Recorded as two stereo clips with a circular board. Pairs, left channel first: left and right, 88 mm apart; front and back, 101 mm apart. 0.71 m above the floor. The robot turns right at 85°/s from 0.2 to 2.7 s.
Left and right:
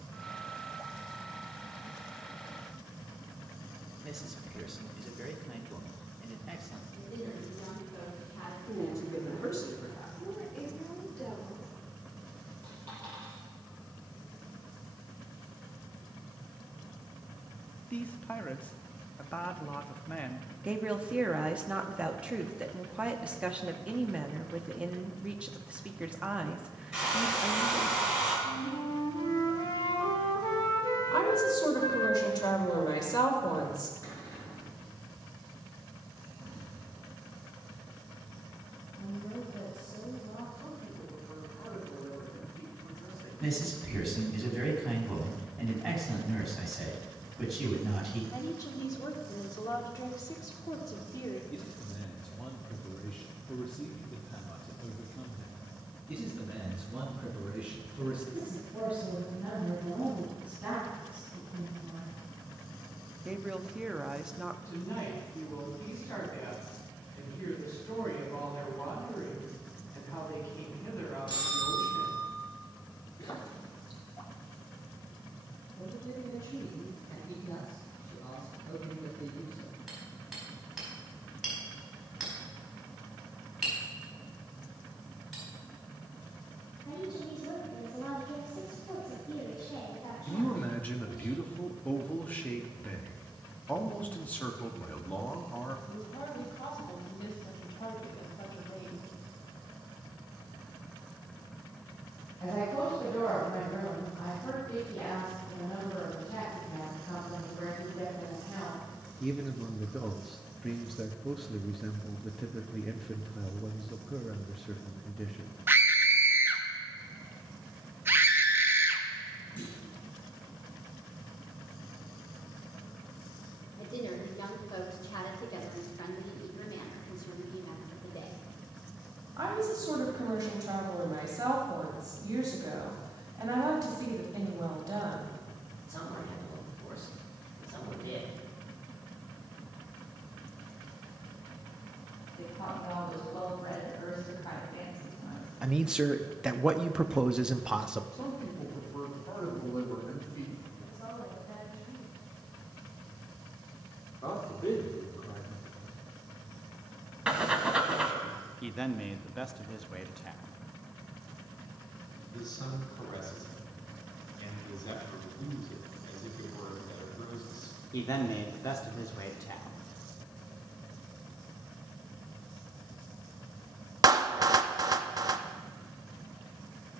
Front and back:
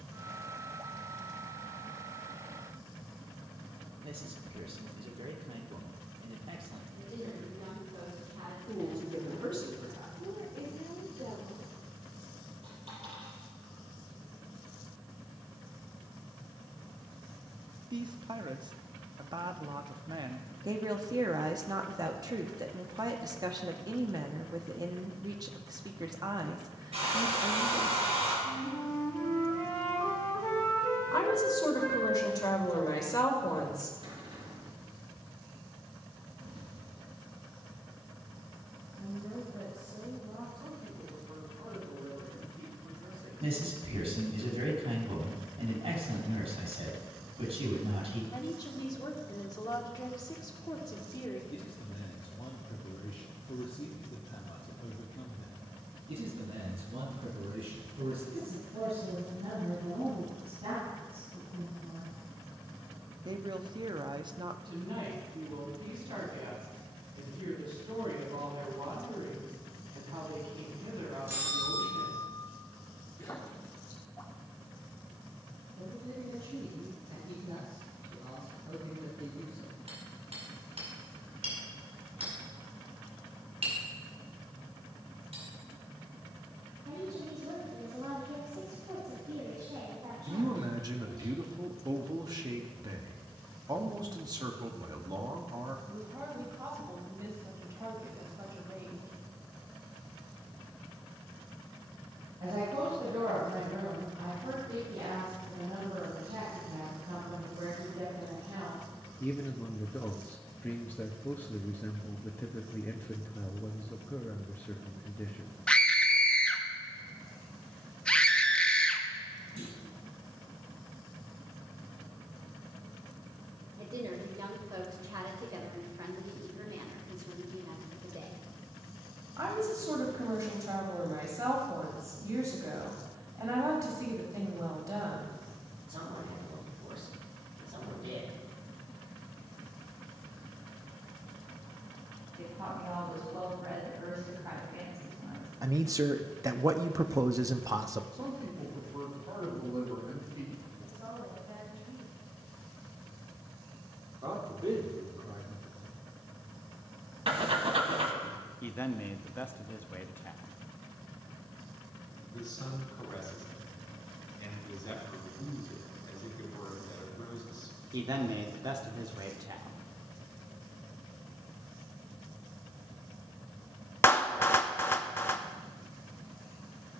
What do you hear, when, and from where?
4.0 s a man speaking: 175° right, 1.7 m
6.9 s a woman speaking: 150° left, 6 m
8.7 s a woman speaking: 140° left, 4.5 m
10.2 s a woman speaking: 175° left, 6 m
12.6 s a dropped coin: 155° left, 5.5 m
17.9 s a man speaking: 160° left, 0.7 m
20.6 s a woman speaking: 160° right, 1.0 m
26.9 s a hair dryer: 175° right, 5.5 m
28.4 s a flute: 65° left, 3 m
31.1 s a woman speaking: 50° left, 2 m
34.0 s a cupboard door: 150° left, 5.5 m
36.4 s an explosion: 165° left, 5 m
39.0 s a woman speaking: 145° left, 3.5 m
40.5 s a man speaking: 140° left, 5.5 m
43.4 s a man speaking: straight behind, 4 m
48.3 s a woman speaking: 45° left, 1.7 m
51.5 s a man speaking: 15° left, 1.3 m
56.1 s a man speaking: 170° right, 5.5 m
58.3 s a woman speaking: 170° right, 5 m
63.2 s a woman speaking: 170° right, 0.7 m
64.7 s a woman speaking: 145° left, 6 m
71.3 s a bell: 115° left, 3.5 m
73.2 s a splash: 55° left, 2 m
75.8 s a man speaking: 155° left, 5.5 m
79.9 s hammering: 175° right, 4.5 m
86.8 s a woman speaking: 140° left, 5 m
90.3 s a man speaking: 155° left, 1.3 m
95.9 s a woman speaking: 120° left, 3.5 m
102.4 s a woman speaking: 155° left, 5 m
109.2 s a man speaking: 5° right, 0.8 m
115.7 s a scream: 70° right, 1.0 m
119.6 s a clunk: 160° left, 4 m
123.8 s a woman speaking: 130° left, 2.5 m
129.4 s a woman speaking: 135° right, 2.0 m
135.9 s a man speaking: 150° left, 6 m
142.3 s a woman speaking: 120° left, 4 m
145.6 s a man speaking: 165° right, 0.6 m
148.1 s a man speaking: 135° left, 4 m
150.8 s a woman speaking: 150° left, 5 m
154.2 s a man speaking: 140° left, 2.5 m
157.3 s breathing: 170° right, 1.1 m
158.6 s a man speaking: 10° left, 0.6 m
162.3 s a man speaking: 50° left, 3.5 m
167.9 s a man speaking: 135° left, 1.4 m
174.0 s a clap: 60° right, 0.6 m